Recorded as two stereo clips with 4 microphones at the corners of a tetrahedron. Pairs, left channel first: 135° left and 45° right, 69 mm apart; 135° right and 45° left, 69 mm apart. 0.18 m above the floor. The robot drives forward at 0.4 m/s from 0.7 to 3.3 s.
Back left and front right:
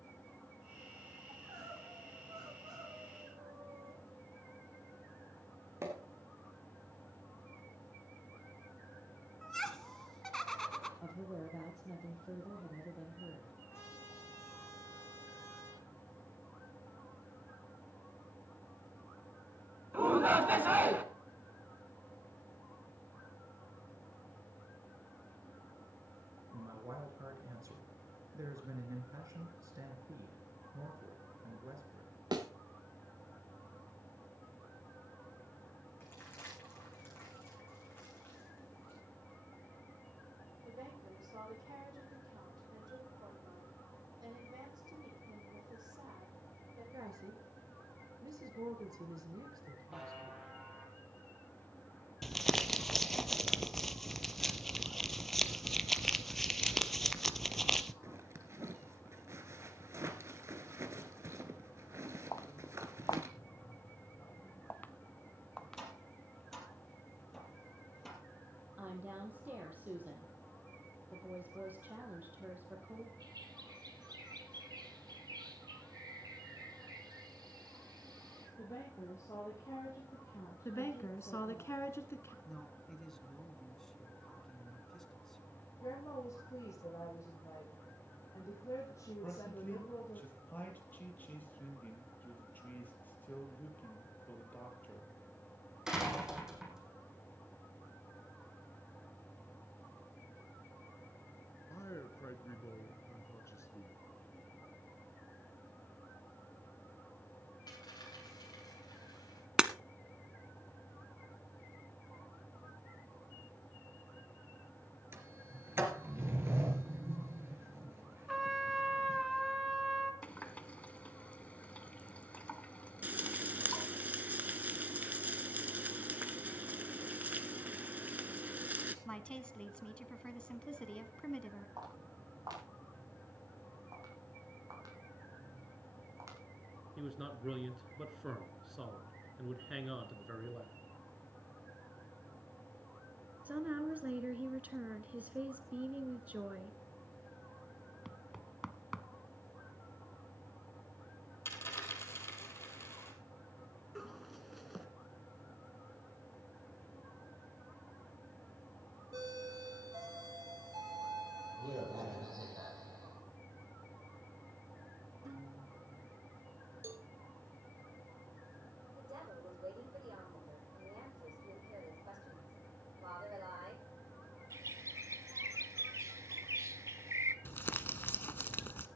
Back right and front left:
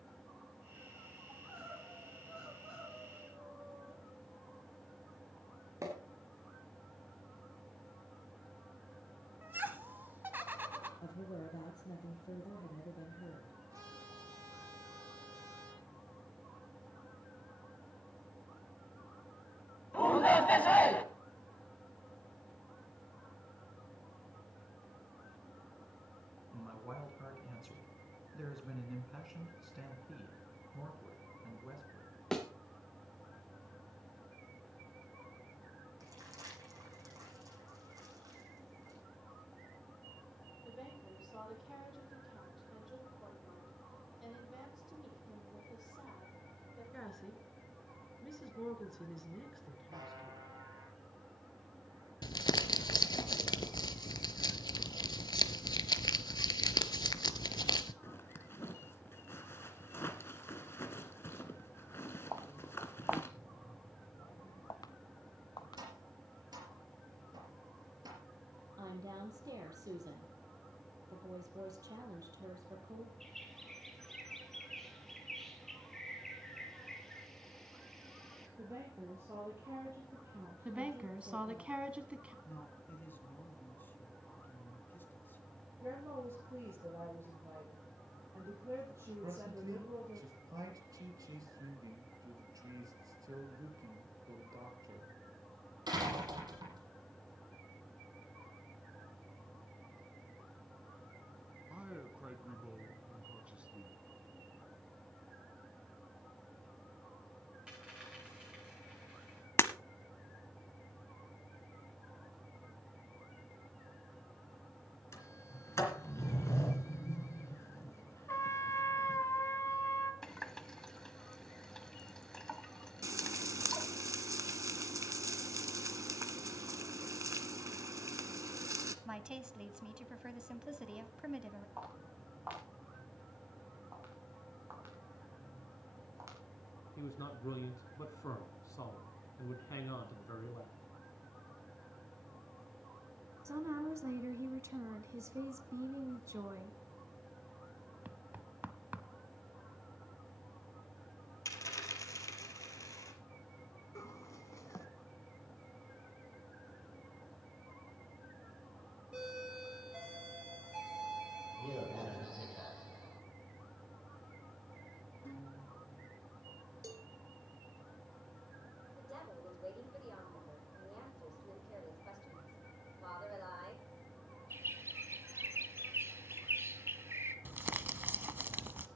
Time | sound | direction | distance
1.3 | crying | 25° right | 10 m
5.8 | a pop | 5° left | 5 m
9.4 | laughter | 60° left | 1.5 m
11.0 | a woman speaking | 135° right | 3.5 m
13.7 | a trumpet | 85° left | 8.5 m
19.9 | a shout | 85° right | 1.4 m
26.5 | a man speaking | 40° right | 2.5 m
32.3 | a thud | 50° right | 3 m
36.0 | crumpling | 75° left | 9 m
40.6 | a woman speaking | 40° right | 9 m
46.9 | a woman speaking | 50° right | 3.5 m
49.9 | a buzzer | 40° left | 4 m
52.2 | crumpling | 140° right | 0.8 m
58.0 | a zipper | 85° right | 1.3 m
62.3 | footsteps | 90° left | 1.8 m
65.8 | tapping | 50° left | 5 m
68.8 | a woman speaking | 15° left | 5 m
73.2 | a bird | 50° right | 2.5 m
78.6 | a woman speaking | 95° left | 5 m
80.7 | a woman speaking | 110° left | 1.5 m
82.5 | a man speaking | 145° right | 1.8 m
85.8 | a woman speaking | 95° left | 6 m
89.2 | a man speaking | 70° left | 4.5 m
95.9 | a door slam | 35° left | 5.5 m
101.7 | a man speaking | 110° left | 1.5 m
107.7 | a dropped coin | 120° left | 6.5 m
109.6 | breaking glass | 115° right | 1.0 m
115.1 | a sliding door | 95° right | 3 m
118.3 | a trumpet | 130° right | 1.7 m
120.2 | a running tap | 160° left | 1.0 m
123.0 | frying | 15° left | 0.8 m
129.1 | a woman speaking | 100° left | 1.0 m
131.8 | footsteps | 25° right | 8 m
137.0 | a man speaking | 125° right | 2 m
143.4 | a woman speaking | 15° left | 1.6 m
148.1 | knocking | 40° left | 0.7 m
151.4 | a dropped coin | 175° right | 2 m
153.9 | a bird | 135° right | 1.5 m
159.1 | a doorbell | 30° right | 7.5 m
165.2 | a guitar | 70° right | 8.5 m
166.8 | a cowbell | 10° left | 1.0 m
169.0 | a woman speaking | 45° right | 10 m
174.5 | a bird | 5° right | 0.7 m
177.4 | crumpling | 90° left | 0.7 m